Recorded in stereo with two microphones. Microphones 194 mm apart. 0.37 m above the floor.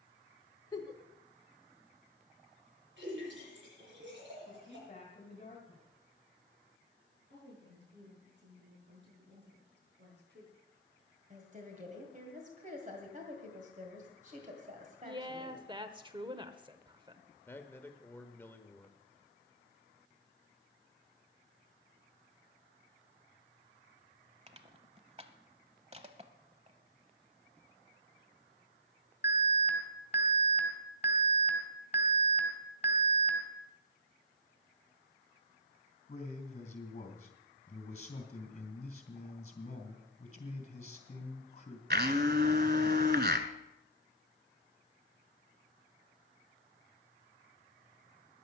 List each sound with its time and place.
0.7 s a giggle: 20° left (ahead or behind), 1.2 m
3.0 s a splash: 70° right (ahead or behind), 10 m
4.5 s a woman speaking: 35° left (ahead or behind), 2.5 m
7.3 s a woman speaking: 65° right (ahead or behind), 6 m
11.3 s a woman speaking: 40° right (ahead or behind), 1.9 m
15.0 s a woman speaking: 25° right (ahead or behind), 0.9 m
17.5 s a man speaking: 10° left (ahead or behind), 1.2 m
24.5 s crushing: 30° right (ahead or behind), 0.8 m
29.2 s an alarm: 35° left (ahead or behind), 3 m
36.1 s a man speaking: 35° left (ahead or behind), 3 m
41.9 s a blender: 55° right (ahead or behind), 1.0 m